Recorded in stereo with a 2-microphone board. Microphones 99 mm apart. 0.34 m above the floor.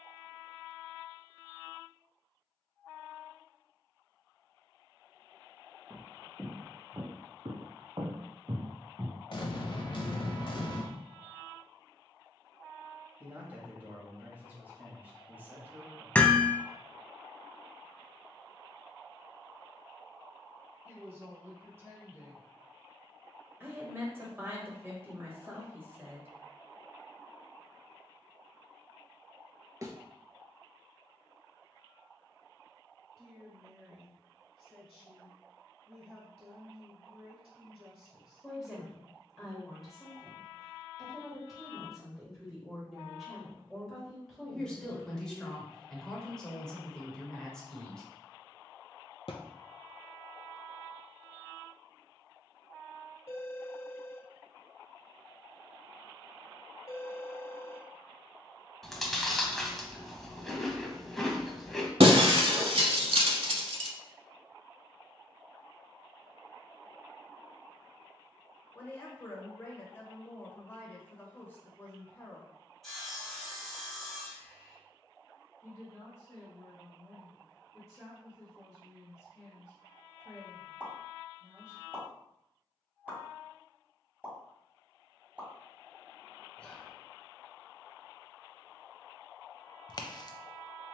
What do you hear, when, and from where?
5.9 s footsteps: 20° right (ahead or behind), 1.0 m; by 9.2 s 30° right (ahead or behind), 0.9 m
9.3 s an explosion: 55° left (ahead or behind), 0.7 m
13.2 s a man speaking: 20° right (ahead or behind), 1.3 m
16.1 s hammering: 15° left (ahead or behind), 0.5 m
20.9 s a woman speaking: 20° right (ahead or behind), 1.4 m
23.6 s a woman speaking: 20° right (ahead or behind), 1.2 m
29.8 s a thud: 30° right (ahead or behind), 0.9 m
33.2 s a woman speaking: 15° right (ahead or behind), 2.0 m
38.4 s a woman speaking: centre (ahead or behind), 1.5 m
44.5 s a woman speaking: 10° left (ahead or behind), 1.1 m
49.3 s a thud: 70° left (ahead or behind), 0.7 m
53.3 s a phone ringing: 25° left (ahead or behind), 1.0 m
58.8 s chewing: 5° left (ahead or behind), 0.7 m
62.0 s breaking glass: 70° right (ahead or behind), 0.6 m
68.8 s a woman speaking: 25° left (ahead or behind), 0.9 m
72.8 s sawing: centre (ahead or behind), 1.4 m
75.6 s a woman speaking: centre (ahead or behind), 1.3 m
80.8 s a pop: 15° right (ahead or behind), 2.0 m
86.6 s whispering: 10° left (ahead or behind), 0.8 m
89.9 s a crack: 45° left (ahead or behind), 0.5 m